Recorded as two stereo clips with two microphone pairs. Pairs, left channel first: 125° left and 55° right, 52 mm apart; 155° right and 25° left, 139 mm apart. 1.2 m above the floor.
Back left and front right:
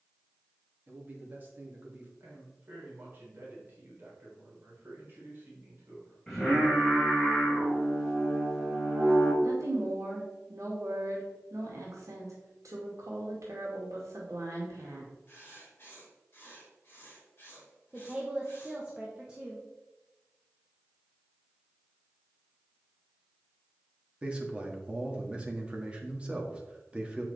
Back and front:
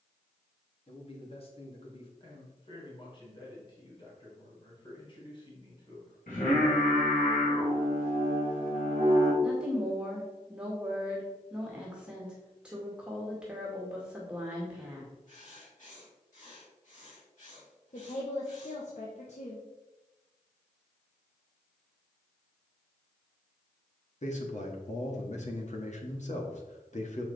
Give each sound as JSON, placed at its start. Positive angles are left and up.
{"t": 0.9, "sound": "a man speaking", "azimuth_deg": -110, "distance_m": 2.5}
{"t": 2.2, "sound": "a man speaking", "azimuth_deg": -100, "distance_m": 3.5}
{"t": 6.3, "sound": "singing", "azimuth_deg": -150, "distance_m": 4.5}
{"t": 9.4, "sound": "a woman speaking", "azimuth_deg": -55, "distance_m": 2.0}
{"t": 15.3, "sound": "writing", "azimuth_deg": 180, "distance_m": 4.0}
{"t": 17.9, "sound": "a woman speaking", "azimuth_deg": -125, "distance_m": 1.3}
{"t": 24.2, "sound": "a man speaking", "azimuth_deg": -125, "distance_m": 1.8}